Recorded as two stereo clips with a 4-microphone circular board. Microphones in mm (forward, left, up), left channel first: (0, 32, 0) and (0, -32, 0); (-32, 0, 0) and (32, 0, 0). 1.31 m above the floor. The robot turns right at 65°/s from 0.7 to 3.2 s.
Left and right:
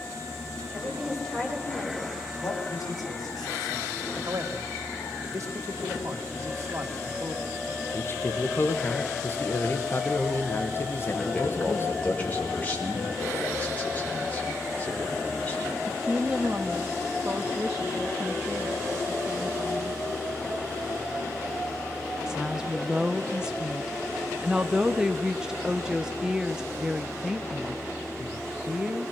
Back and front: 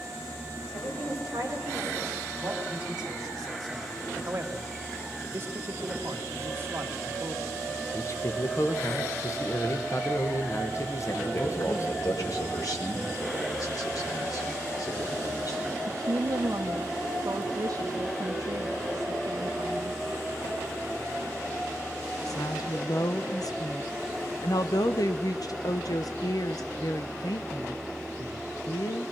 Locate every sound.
0.7 s a woman speaking: 25° right, 6 m; by 2.2 s 70° left, 6 m
2.4 s a man speaking: 45° left, 3 m; by 5.2 s 95° left, 3 m
4.2 s a man speaking: 50° right, 1.6 m
7.9 s a man speaking: 145° left, 1.4 m
11.3 s a man speaking: 160° left, 5.5 m
15.9 s a woman speaking: 30° right, 0.8 m
22.3 s a woman speaking: 170° right, 0.6 m